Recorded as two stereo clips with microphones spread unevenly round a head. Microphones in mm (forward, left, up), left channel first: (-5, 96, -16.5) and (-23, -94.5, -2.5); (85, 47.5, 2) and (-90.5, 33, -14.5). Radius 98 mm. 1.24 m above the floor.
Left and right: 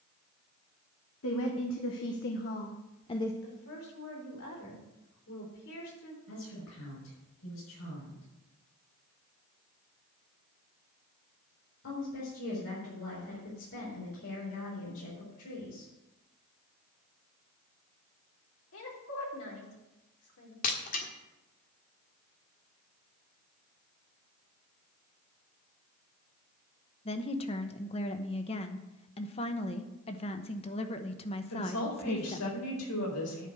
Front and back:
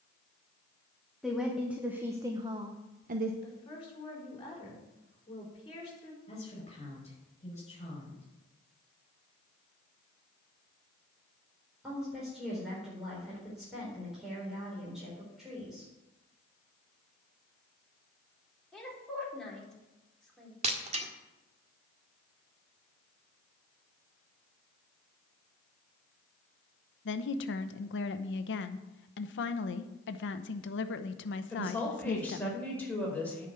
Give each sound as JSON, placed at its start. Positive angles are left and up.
{"t": 1.2, "sound": "a woman speaking", "azimuth_deg": 95, "distance_m": 1.4}
{"t": 3.4, "sound": "a woman speaking", "azimuth_deg": 65, "distance_m": 4.5}
{"t": 6.3, "sound": "a woman speaking", "azimuth_deg": 60, "distance_m": 5.5}
{"t": 11.8, "sound": "a woman speaking", "azimuth_deg": 95, "distance_m": 4.0}
{"t": 18.7, "sound": "a woman speaking", "azimuth_deg": 90, "distance_m": 4.0}
{"t": 20.6, "sound": "breaking glass", "azimuth_deg": 130, "distance_m": 1.6}
{"t": 27.1, "sound": "a woman speaking", "azimuth_deg": 25, "distance_m": 0.9}
{"t": 31.5, "sound": "a woman speaking", "azimuth_deg": 85, "distance_m": 4.5}